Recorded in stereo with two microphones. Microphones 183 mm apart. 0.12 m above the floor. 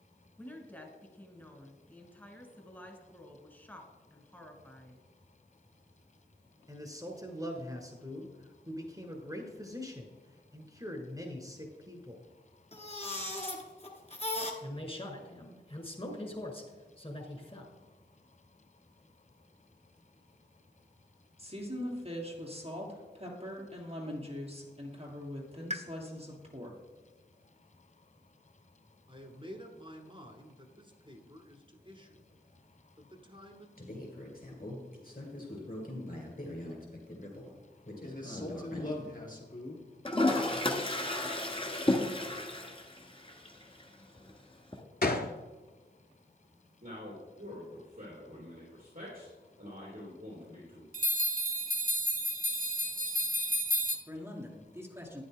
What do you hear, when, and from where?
0.4 s a woman speaking: 10° left (ahead or behind), 1.1 m
6.7 s a man speaking: 20° right (ahead or behind), 1.2 m
12.7 s a baby crying: 35° left (ahead or behind), 1.2 m
14.6 s a man speaking: 30° left (ahead or behind), 1.3 m
21.4 s a woman speaking: 35° right (ahead or behind), 2 m
25.7 s a pop: 35° right (ahead or behind), 0.6 m
29.1 s a man speaking: 30° right (ahead or behind), 1.2 m
33.8 s a man speaking: 55° left (ahead or behind), 2.5 m
38.0 s a man speaking: 50° left (ahead or behind), 2 m
40.0 s a toilet flushing: 30° left (ahead or behind), 1.1 m
45.0 s a gunshot: 55° left (ahead or behind), 0.6 m
46.8 s a man speaking: 55° right (ahead or behind), 3.5 m
50.9 s a bell: 50° right (ahead or behind), 0.9 m
54.1 s a man speaking: 15° right (ahead or behind), 1.7 m